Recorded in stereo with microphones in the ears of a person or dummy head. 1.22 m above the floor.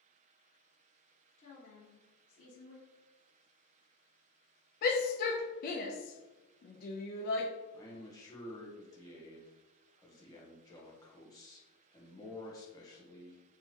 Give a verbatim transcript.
Gentlemen, season with Mister Penis, do you like? I'm assured of the aid of the Angelicos, and more especially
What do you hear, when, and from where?
1.4 s a woman speaking: 35° left (ahead or behind), 1.9 m; by 2.8 s 75° left (ahead or behind), 1.3 m
4.8 s a shout: 45° left (ahead or behind), 0.5 m
7.7 s a man speaking: 25° left (ahead or behind), 0.8 m